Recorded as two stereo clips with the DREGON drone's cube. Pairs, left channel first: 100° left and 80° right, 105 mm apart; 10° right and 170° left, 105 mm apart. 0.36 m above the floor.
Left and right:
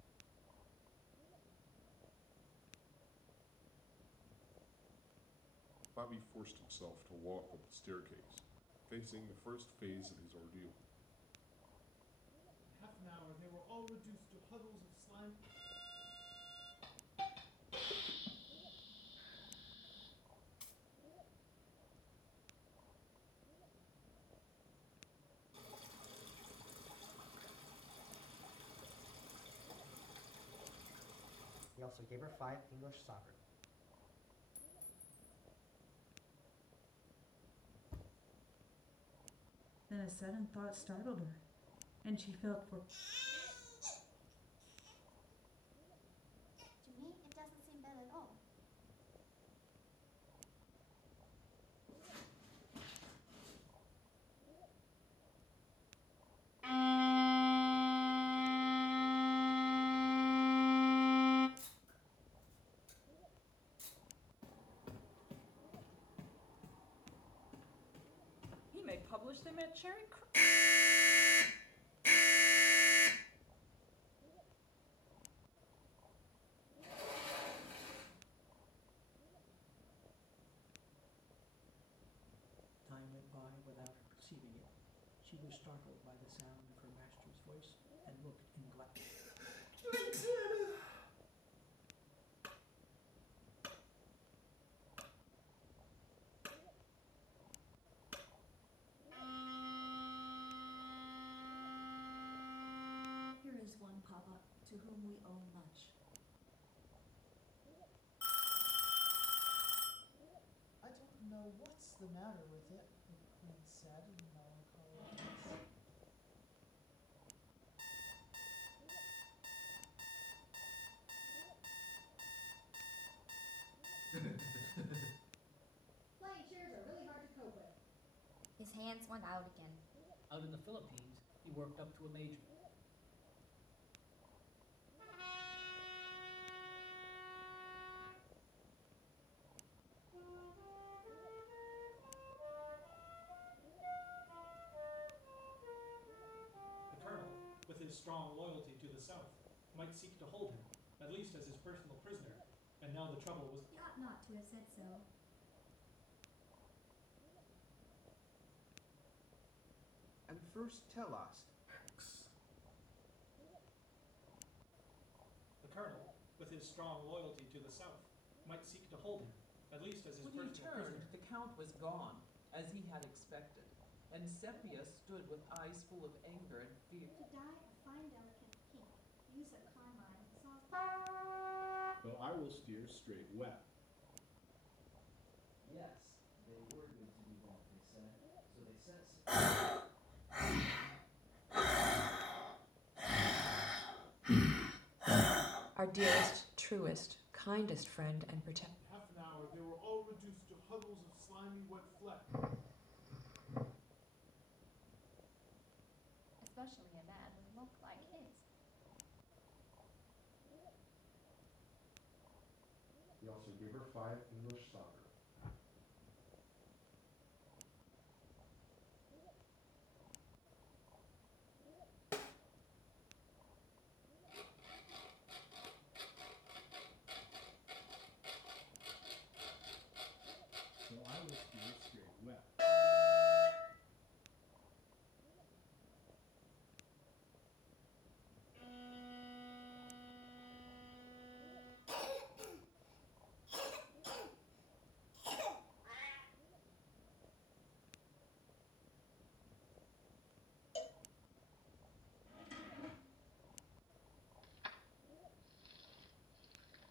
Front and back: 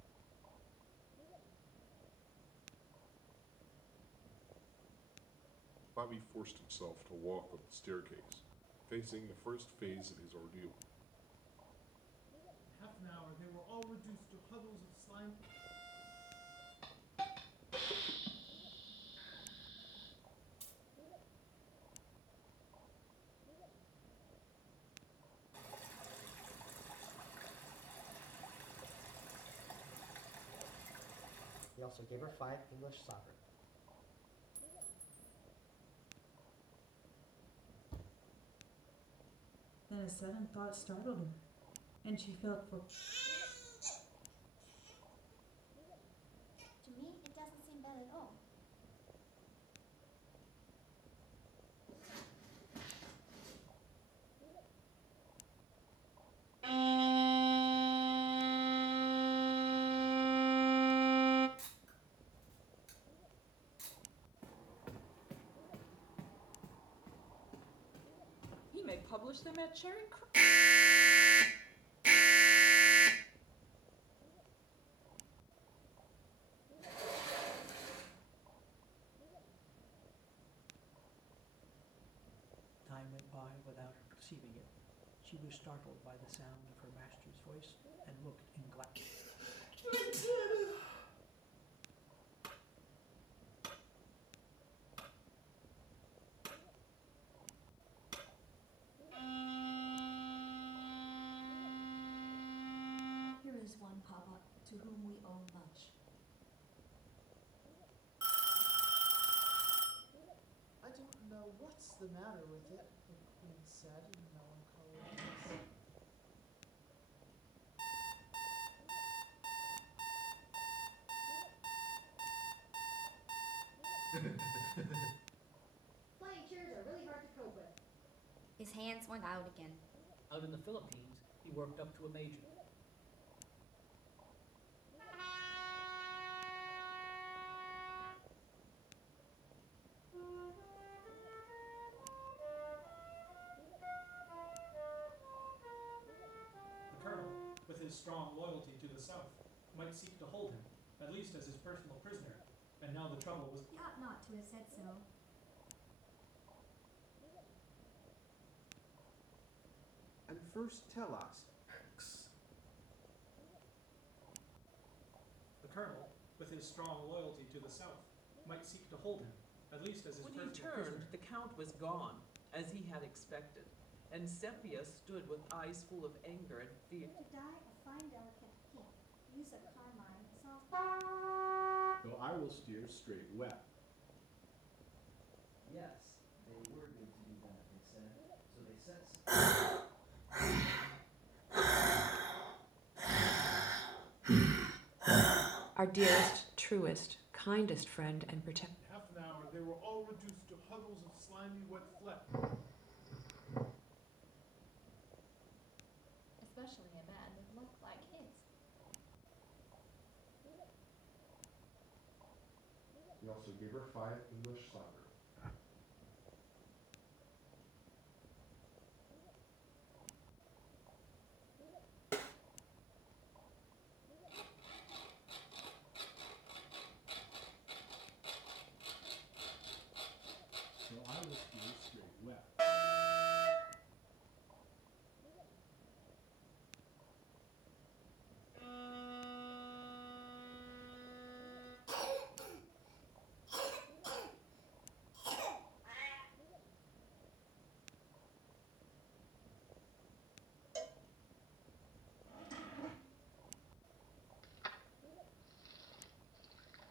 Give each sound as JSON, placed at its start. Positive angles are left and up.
{"t": 6.0, "sound": "a man speaking", "azimuth_deg": -135, "distance_m": 1.1}
{"t": 12.7, "sound": "a man speaking", "azimuth_deg": -80, "distance_m": 5.5}
{"t": 15.4, "sound": "a violin", "azimuth_deg": -105, "distance_m": 9.0}
{"t": 16.8, "sound": "a hiss", "azimuth_deg": -95, "distance_m": 4.0}
{"t": 20.6, "sound": "a dropped coin", "azimuth_deg": 0, "distance_m": 1.4}
{"t": 25.5, "sound": "dripping", "azimuth_deg": -80, "distance_m": 1.3}
{"t": 31.8, "sound": "a man speaking", "azimuth_deg": -30, "distance_m": 1.7}
{"t": 34.5, "sound": "a clink", "azimuth_deg": -50, "distance_m": 1.6}
{"t": 37.9, "sound": "a thud", "azimuth_deg": -45, "distance_m": 2.0}
{"t": 39.9, "sound": "a woman speaking", "azimuth_deg": -5, "distance_m": 1.9}
{"t": 42.9, "sound": "a baby crying", "azimuth_deg": -25, "distance_m": 3.0}
{"t": 46.8, "sound": "a woman speaking", "azimuth_deg": -35, "distance_m": 2.0}
{"t": 51.9, "sound": "scissors", "azimuth_deg": -85, "distance_m": 7.0}
{"t": 56.6, "sound": "a violin", "azimuth_deg": -160, "distance_m": 0.7}
{"t": 61.6, "sound": "a camera shutter", "azimuth_deg": -105, "distance_m": 7.5}
{"t": 64.4, "sound": "footsteps", "azimuth_deg": -120, "distance_m": 2.5}
{"t": 68.7, "sound": "a woman speaking", "azimuth_deg": -20, "distance_m": 1.2}
{"t": 70.3, "sound": "an alarm", "azimuth_deg": 115, "distance_m": 0.7}
{"t": 76.8, "sound": "a sliding door", "azimuth_deg": -65, "distance_m": 4.5}
{"t": 82.8, "sound": "a man speaking", "azimuth_deg": -95, "distance_m": 2.5}
{"t": 89.0, "sound": "a sneeze", "azimuth_deg": -25, "distance_m": 5.5}
{"t": 92.4, "sound": "a clunk", "azimuth_deg": -145, "distance_m": 2.5}
{"t": 99.1, "sound": "a violin", "azimuth_deg": -25, "distance_m": 1.5}
{"t": 103.4, "sound": "a woman speaking", "azimuth_deg": -55, "distance_m": 2.5}
{"t": 108.2, "sound": "a phone ringing", "azimuth_deg": -140, "distance_m": 1.7}
{"t": 110.8, "sound": "a woman speaking", "azimuth_deg": 135, "distance_m": 1.6}
{"t": 114.9, "sound": "a drawer", "azimuth_deg": -125, "distance_m": 4.0}
{"t": 117.8, "sound": "an alarm clock", "azimuth_deg": -50, "distance_m": 1.5}
{"t": 124.1, "sound": "laughter", "azimuth_deg": -110, "distance_m": 3.5}
{"t": 126.2, "sound": "a woman speaking", "azimuth_deg": -115, "distance_m": 4.0}
{"t": 128.6, "sound": "a woman speaking", "azimuth_deg": -105, "distance_m": 1.3}
{"t": 130.3, "sound": "a man speaking", "azimuth_deg": -55, "distance_m": 1.8}
{"t": 135.0, "sound": "a trumpet", "azimuth_deg": -110, "distance_m": 2.5}
{"t": 140.1, "sound": "a flute", "azimuth_deg": -90, "distance_m": 5.0}
{"t": 146.9, "sound": "a man speaking", "azimuth_deg": -60, "distance_m": 5.5}
{"t": 153.7, "sound": "a woman speaking", "azimuth_deg": -130, "distance_m": 4.5}
{"t": 160.3, "sound": "a man speaking", "azimuth_deg": -15, "distance_m": 0.9}
{"t": 161.7, "sound": "whispering", "azimuth_deg": -65, "distance_m": 3.5}
{"t": 165.6, "sound": "a man speaking", "azimuth_deg": -65, "distance_m": 5.5}
{"t": 170.2, "sound": "a woman speaking", "azimuth_deg": -95, "distance_m": 1.9}
{"t": 177.2, "sound": "a woman speaking", "azimuth_deg": -70, "distance_m": 7.0}
{"t": 180.7, "sound": "a trumpet", "azimuth_deg": -60, "distance_m": 4.5}
{"t": 182.0, "sound": "a man speaking", "azimuth_deg": -70, "distance_m": 3.5}
{"t": 185.6, "sound": "a man speaking", "azimuth_deg": -120, "distance_m": 5.5}
{"t": 189.3, "sound": "a gasp", "azimuth_deg": -160, "distance_m": 1.2}
{"t": 195.8, "sound": "a woman speaking", "azimuth_deg": -60, "distance_m": 1.0}
{"t": 198.8, "sound": "a man speaking", "azimuth_deg": -110, "distance_m": 7.0}
{"t": 202.3, "sound": "a crack", "azimuth_deg": -40, "distance_m": 0.7}
{"t": 206.4, "sound": "a woman speaking", "azimuth_deg": -40, "distance_m": 1.5}
{"t": 213.2, "sound": "a man speaking", "azimuth_deg": -65, "distance_m": 4.0}
{"t": 215.4, "sound": "a whoosh", "azimuth_deg": 70, "distance_m": 0.6}
{"t": 222.1, "sound": "a snare drum", "azimuth_deg": 40, "distance_m": 1.0}
{"t": 224.3, "sound": "an alarm clock", "azimuth_deg": -35, "distance_m": 1.7}
{"t": 230.9, "sound": "a man speaking", "azimuth_deg": -25, "distance_m": 4.0}
{"t": 232.6, "sound": "an alarm", "azimuth_deg": -100, "distance_m": 5.0}
{"t": 238.5, "sound": "a violin", "azimuth_deg": -65, "distance_m": 4.0}
{"t": 241.9, "sound": "a cough", "azimuth_deg": -60, "distance_m": 4.5}
{"t": 245.8, "sound": "a cat meowing", "azimuth_deg": -125, "distance_m": 2.5}
{"t": 250.8, "sound": "a cowbell", "azimuth_deg": 115, "distance_m": 0.9}
{"t": 252.3, "sound": "a drawer", "azimuth_deg": -60, "distance_m": 6.0}
{"t": 254.4, "sound": "keys jangling", "azimuth_deg": -60, "distance_m": 1.1}